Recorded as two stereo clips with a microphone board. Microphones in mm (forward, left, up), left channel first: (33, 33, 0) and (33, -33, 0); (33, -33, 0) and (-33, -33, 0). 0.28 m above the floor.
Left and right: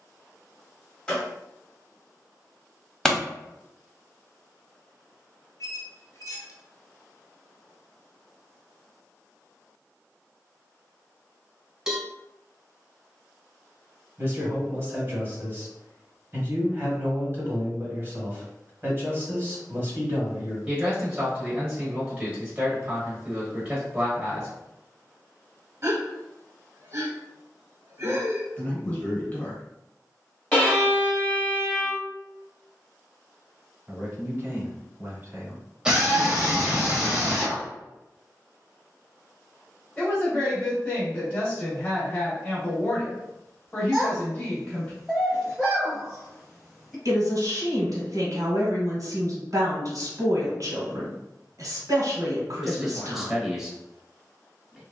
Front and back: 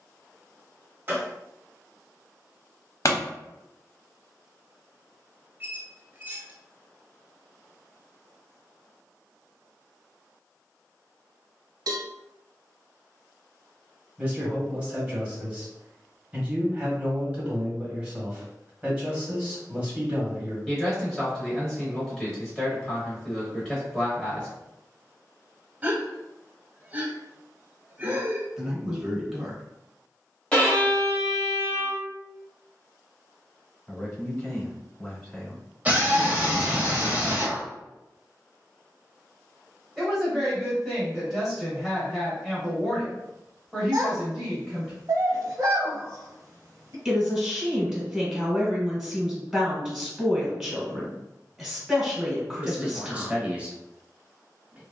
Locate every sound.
1.1 s a gunshot: 155° left, 1.1 m
3.0 s a pop: 5° left, 0.7 m
5.6 s a squeak: 120° left, 0.7 m
11.9 s a cowbell: 170° right, 0.5 m
14.2 s a man speaking: 120° right, 1.6 m
20.7 s a man speaking: 75° right, 1.0 m
25.8 s a gasp: 120° right, 0.6 m
28.6 s a man speaking: 105° left, 1.0 m
30.5 s a violin: 45° left, 1.5 m
33.9 s a man speaking: 70° right, 1.4 m
35.9 s a scream: 145° right, 1.2 m
40.0 s a woman speaking: 85° left, 1.1 m
43.9 s a child speaking: 175° right, 0.8 m
47.0 s a woman speaking: 105° right, 1.5 m
52.6 s a man speaking: 165° right, 0.9 m